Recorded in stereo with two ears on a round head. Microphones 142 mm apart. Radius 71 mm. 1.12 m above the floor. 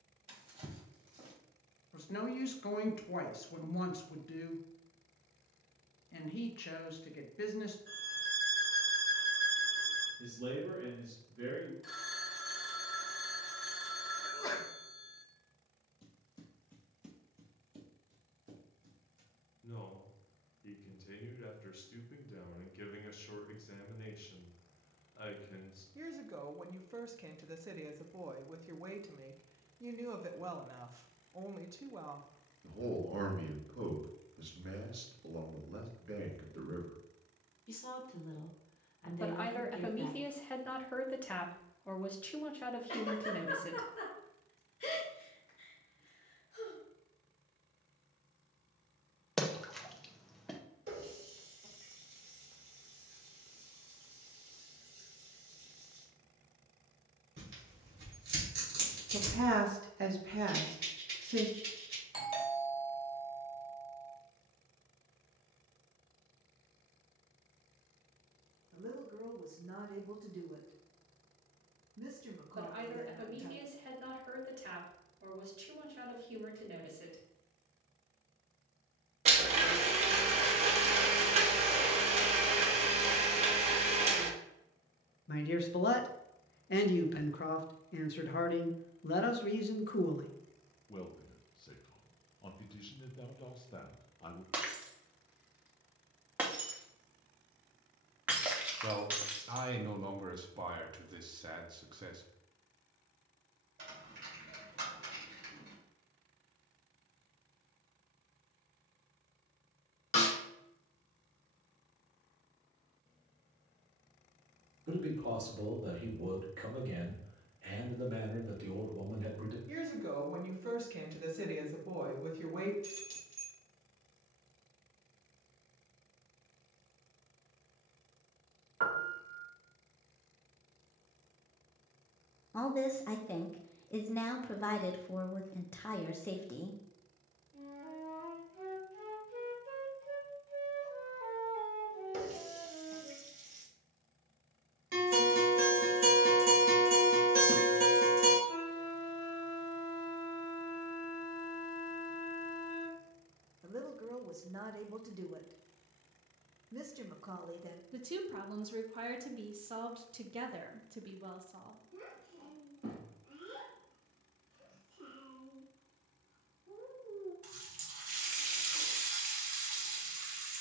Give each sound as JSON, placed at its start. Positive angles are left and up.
{"t": 0.3, "sound": "a drawer", "side_deg": -40, "distance_m": 1.2}
{"t": 1.9, "sound": "a woman speaking", "side_deg": 70, "distance_m": 0.7}
{"t": 7.9, "sound": "a violin", "side_deg": -75, "distance_m": 1.7}
{"t": 10.2, "sound": "a man speaking", "side_deg": -60, "distance_m": 1.4}
{"t": 11.8, "sound": "a phone ringing", "side_deg": 0, "distance_m": 0.7}
{"t": 14.2, "sound": "a sneeze", "side_deg": 20, "distance_m": 0.7}
{"t": 16.0, "sound": "footsteps", "side_deg": 40, "distance_m": 1.4}
{"t": 19.6, "sound": "a man speaking", "side_deg": 60, "distance_m": 0.9}
{"t": 25.9, "sound": "a woman speaking", "side_deg": -20, "distance_m": 0.6}
{"t": 32.6, "sound": "a man speaking", "side_deg": -75, "distance_m": 1.2}
{"t": 37.7, "sound": "a woman speaking", "side_deg": 60, "distance_m": 1.0}
{"t": 39.2, "sound": "a woman speaking", "side_deg": 10, "distance_m": 0.7}
{"t": 42.9, "sound": "a giggle", "side_deg": 40, "distance_m": 1.2}
{"t": 49.4, "sound": "a splash", "side_deg": 0, "distance_m": 0.5}
{"t": 50.9, "sound": "a running tap", "side_deg": -70, "distance_m": 1.8}
{"t": 57.4, "sound": "tearing paper", "side_deg": -70, "distance_m": 2.0}
{"t": 59.1, "sound": "a woman speaking", "side_deg": -65, "distance_m": 1.2}
{"t": 60.5, "sound": "a rattle", "side_deg": -70, "distance_m": 1.7}
{"t": 62.1, "sound": "a doorbell", "side_deg": -35, "distance_m": 1.6}
{"t": 68.7, "sound": "a woman speaking", "side_deg": -85, "distance_m": 0.9}
{"t": 72.5, "sound": "a woman speaking", "side_deg": -75, "distance_m": 2.0}
{"t": 79.2, "sound": "a blender", "side_deg": -40, "distance_m": 0.7}
{"t": 85.3, "sound": "a man speaking", "side_deg": 70, "distance_m": 0.6}
{"t": 90.9, "sound": "a man speaking", "side_deg": 30, "distance_m": 0.6}
{"t": 94.5, "sound": "breaking glass", "side_deg": -10, "distance_m": 0.8}
{"t": 98.8, "sound": "a man speaking", "side_deg": -30, "distance_m": 0.7}
{"t": 103.8, "sound": "a dropped coin", "side_deg": -75, "distance_m": 2.0}
{"t": 110.1, "sound": "a snare drum", "side_deg": 40, "distance_m": 1.1}
{"t": 114.9, "sound": "a man speaking", "side_deg": -80, "distance_m": 2.5}
{"t": 119.7, "sound": "a woman speaking", "side_deg": -55, "distance_m": 1.8}
{"t": 122.8, "sound": "keys jangling", "side_deg": -45, "distance_m": 1.3}
{"t": 128.8, "sound": "a piano", "side_deg": -55, "distance_m": 0.6}
{"t": 132.5, "sound": "a woman speaking", "side_deg": 15, "distance_m": 0.6}
{"t": 137.5, "sound": "a flute", "side_deg": -45, "distance_m": 1.3}
{"t": 142.1, "sound": "a running tap", "side_deg": -50, "distance_m": 0.8}
{"t": 144.9, "sound": "a guitar", "side_deg": -60, "distance_m": 1.3}
{"t": 148.5, "sound": "a flute", "side_deg": 40, "distance_m": 1.2}
{"t": 153.6, "sound": "a woman speaking", "side_deg": -20, "distance_m": 0.6}
{"t": 157.9, "sound": "a woman speaking", "side_deg": -35, "distance_m": 0.6}
{"t": 161.9, "sound": "a child speaking", "side_deg": -85, "distance_m": 1.7}
{"t": 167.4, "sound": "a running tap", "side_deg": -55, "distance_m": 0.9}